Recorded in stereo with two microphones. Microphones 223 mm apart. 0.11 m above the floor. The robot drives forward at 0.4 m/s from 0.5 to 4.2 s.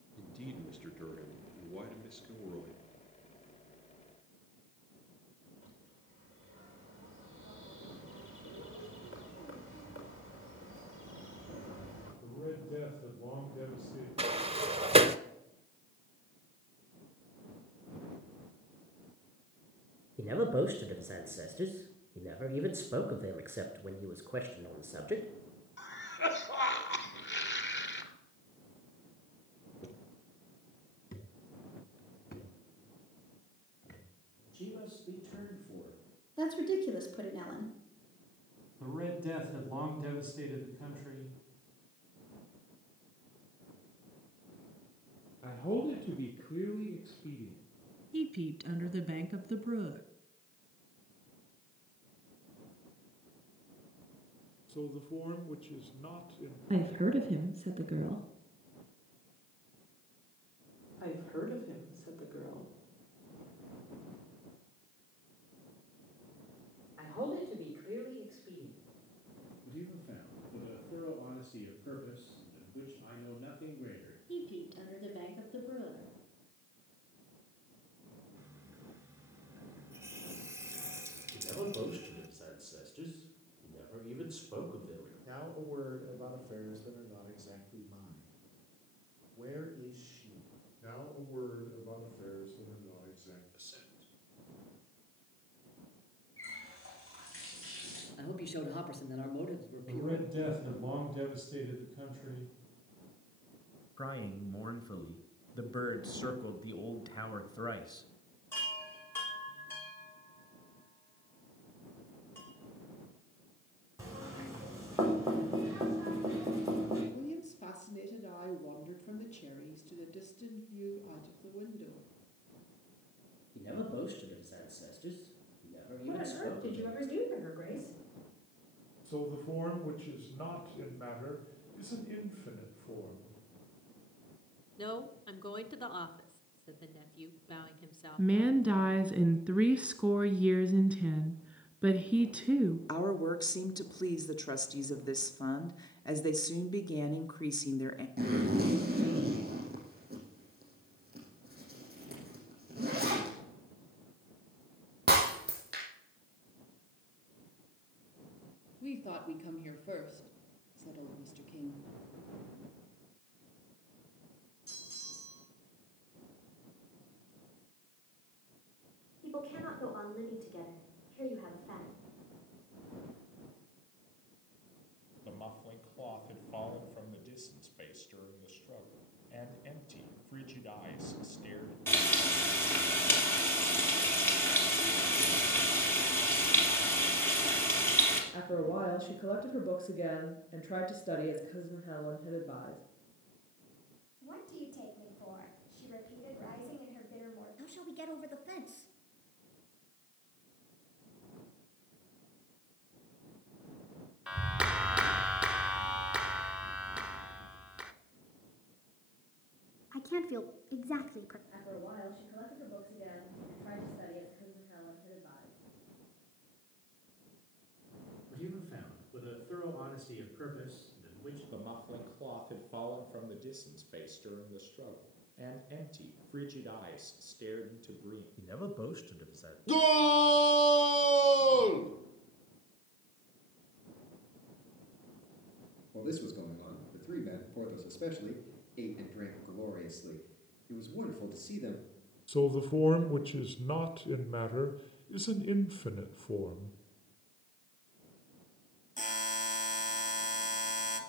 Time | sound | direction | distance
0.2 | a man speaking | 5° left (ahead or behind) | 2 m
5.6 | a bird | 70° left (ahead or behind) | 6 m
12.2 | a man speaking | 60° left (ahead or behind) | 4 m
14.2 | a sliding door | 25° right (ahead or behind) | 0.7 m
20.2 | a man speaking | 10° right (ahead or behind) | 1.6 m
25.8 | a cough | 55° left (ahead or behind) | 2 m
29.8 | footsteps | 30° left (ahead or behind) | 2.0 m
34.5 | a man speaking | 20° left (ahead or behind) | 5 m
36.4 | a woman speaking | 20° left (ahead or behind) | 4.5 m
38.8 | a man speaking | 5° right (ahead or behind) | 8 m
45.4 | a man speaking | 35° left (ahead or behind) | 3.5 m
48.1 | a woman speaking | 30° right (ahead or behind) | 1.1 m
54.7 | a man speaking | 25° left (ahead or behind) | 1.4 m
56.7 | a woman speaking | 25° right (ahead or behind) | 1.6 m
61.0 | a woman speaking | 75° left (ahead or behind) | 6.5 m
67.0 | a man speaking | 10° right (ahead or behind) | 7.5 m
69.7 | a man speaking | 50° left (ahead or behind) | 3 m
74.3 | a woman speaking | 65° left (ahead or behind) | 4.5 m
78.4 | a running tap | 10° right (ahead or behind) | 1.2 m
81.3 | a man speaking | 5° right (ahead or behind) | 4.5 m
85.2 | a man speaking | 15° right (ahead or behind) | 5 m
90.8 | a man speaking | 60° left (ahead or behind) | 6.5 m
93.5 | a man speaking | 10° right (ahead or behind) | 4.5 m
96.4 | a running tap | 70° left (ahead or behind) | 5.5 m
98.2 | a man speaking | 45° left (ahead or behind) | 2 m
99.9 | a man speaking | 25° right (ahead or behind) | 4 m
104.0 | a man speaking | 20° left (ahead or behind) | 1.5 m
108.5 | a chime | 10° left (ahead or behind) | 6.5 m
114.0 | knocking | 15° right (ahead or behind) | 5.5 m
117.1 | a woman speaking | 30° left (ahead or behind) | 2 m
123.5 | a man speaking | 50° left (ahead or behind) | 3 m
126.1 | a woman speaking | 70° left (ahead or behind) | 7.5 m
129.1 | a man speaking | 65° left (ahead or behind) | 9.5 m
134.8 | a woman speaking | 20° left (ahead or behind) | 1.2 m
138.2 | a woman speaking | 5° right (ahead or behind) | 1.2 m
142.9 | a woman speaking | 20° left (ahead or behind) | 1.3 m
148.2 | a zipper | 40° right (ahead or behind) | 5.5 m
155.1 | breaking glass | 45° right (ahead or behind) | 4.5 m
158.8 | a woman speaking | 35° left (ahead or behind) | 2 m
164.7 | a bell | 85° left | 8 m
169.2 | a woman speaking | 70° left (ahead or behind) | 8 m
175.2 | a man speaking | 35° left (ahead or behind) | 2.5 m
181.9 | frying | 10° left (ahead or behind) | 3 m
188.3 | a woman speaking | 35° left (ahead or behind) | 4.5 m
194.2 | a woman speaking | 50° left (ahead or behind) | 6.5 m
197.6 | a woman speaking | 50° left (ahead or behind) | 2.5 m
204.3 | a clap | 5° right (ahead or behind) | 0.9 m
209.9 | a woman speaking | 10° left (ahead or behind) | 1.2 m
211.5 | a woman speaking | 65° left (ahead or behind) | 4 m
218.3 | a man speaking | 75° left (ahead or behind) | 8 m
221.5 | a man speaking | 40° right (ahead or behind) | 3.5 m
228.4 | a man speaking | 15° left (ahead or behind) | 1.1 m
229.7 | a shout | 30° left (ahead or behind) | 1.4 m
235.9 | a man speaking | 40° left (ahead or behind) | 3.5 m
242.3 | a man speaking | 25° left (ahead or behind) | 1.2 m
249.0 | a buzzer | 35° left (ahead or behind) | 1.5 m